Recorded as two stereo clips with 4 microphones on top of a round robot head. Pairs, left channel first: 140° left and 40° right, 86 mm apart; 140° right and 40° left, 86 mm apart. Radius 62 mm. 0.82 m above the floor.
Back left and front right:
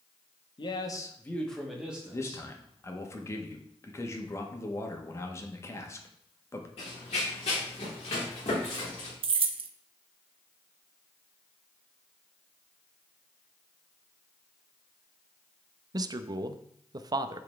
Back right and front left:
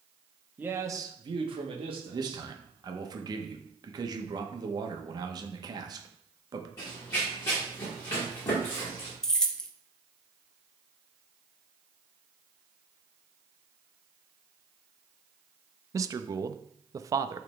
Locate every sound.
0.6 s a man speaking: 110° left, 1.3 m; by 2.5 s 25° left, 2 m
2.1 s a man speaking: 80° left, 1.2 m
6.8 s running footsteps: 160° left, 4 m; by 9.1 s 165° left, 6 m
9.2 s keys jangling: 55° right, 0.7 m
15.9 s a man speaking: 5° right, 0.6 m